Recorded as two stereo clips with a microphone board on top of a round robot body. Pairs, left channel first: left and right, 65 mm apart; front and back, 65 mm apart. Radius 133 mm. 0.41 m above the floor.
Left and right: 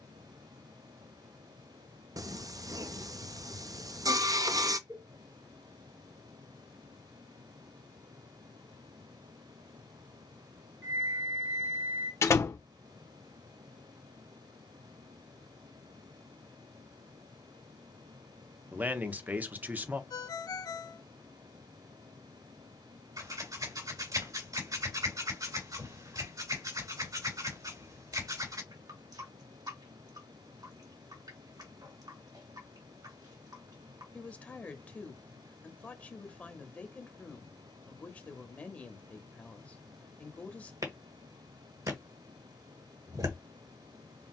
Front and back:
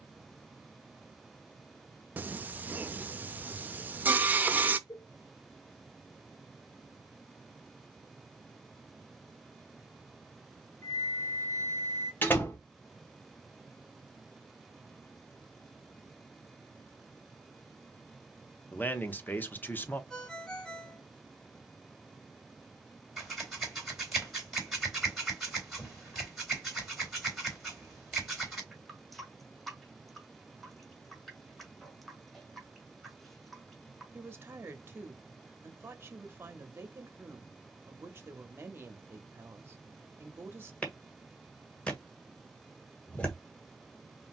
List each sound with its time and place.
2.2 s singing: 115° right, 0.5 m
4.9 s a cowbell: 35° right, 0.6 m
10.8 s a flute: 40° right, 1.5 m
12.2 s a door slam: 55° left, 1.3 m
18.7 s a man speaking: 40° right, 1.0 m
20.1 s a ringtone: 80° left, 0.7 m
23.2 s scissors: 90° right, 3.5 m
28.7 s a running tap: 90° right, 1.8 m
34.1 s a woman speaking: 145° left, 1.1 m
40.8 s a clap: 70° right, 1.7 m